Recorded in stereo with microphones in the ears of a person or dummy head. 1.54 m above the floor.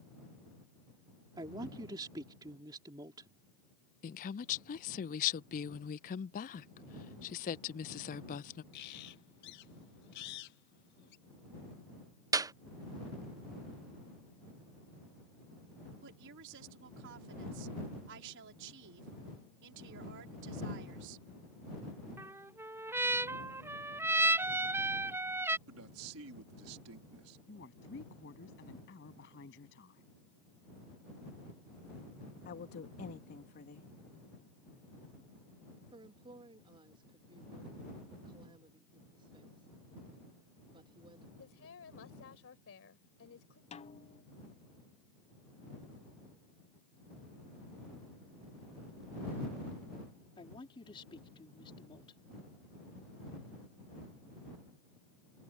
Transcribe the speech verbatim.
I want you to speak to Mister Moulton. Think how much nicer we shall be when we come back, she said to Missus Arbuthnot. Put irresistible confidence I shall achieve into your ardent desires. I could not see with distinctness. You are three quarters of an hour behind your time. I will do anything for thee. Her imploring eyes could be the calamity in his face. But he went. His hair and mustache are fair, and his clean. I want you to speak to Mister Moulton.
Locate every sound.
1.4 s a man speaking: 20° right (ahead or behind)
4.0 s a woman speaking: 50° left (ahead or behind)
8.7 s a bird: 60° left (ahead or behind)
12.3 s a clap: 20° right (ahead or behind)
16.0 s a woman speaking: 70° right (ahead or behind)
22.2 s a trumpet: 10° right (ahead or behind)
25.7 s a man speaking: 85° right
27.5 s a woman speaking: 70° left (ahead or behind)
32.5 s a woman speaking: 50° left (ahead or behind)
35.9 s a woman speaking: 25° right (ahead or behind)
41.4 s a woman speaking: 85° left
43.7 s a snare drum: 30° left (ahead or behind)
50.4 s a man speaking: 30° left (ahead or behind)